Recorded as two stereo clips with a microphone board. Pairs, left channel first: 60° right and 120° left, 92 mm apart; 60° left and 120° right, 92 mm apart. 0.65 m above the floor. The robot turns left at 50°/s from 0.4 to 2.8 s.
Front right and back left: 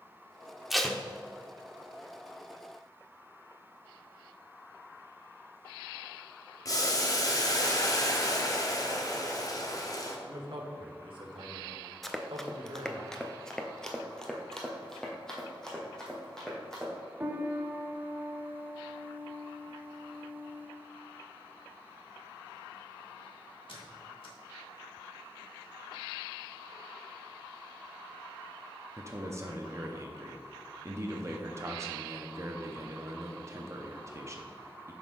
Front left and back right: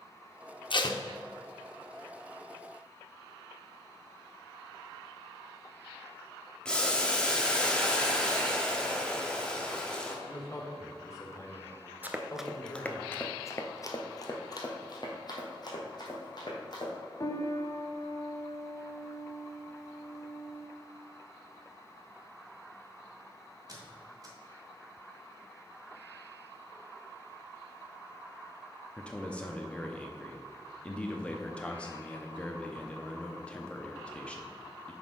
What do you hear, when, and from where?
0.7 s tape being pulled: 30° left, 0.5 m; by 1.0 s 15° left, 0.5 m
6.7 s boiling: 20° right, 0.9 m
10.3 s a man speaking: 105° left, 1.7 m
12.0 s running footsteps: 145° right, 0.6 m; by 16.9 s 25° left, 2.5 m
17.2 s a piano: 65° left, 0.5 m
23.7 s a squeak: 75° right, 1.6 m
29.0 s a man speaking: 125° left, 0.6 m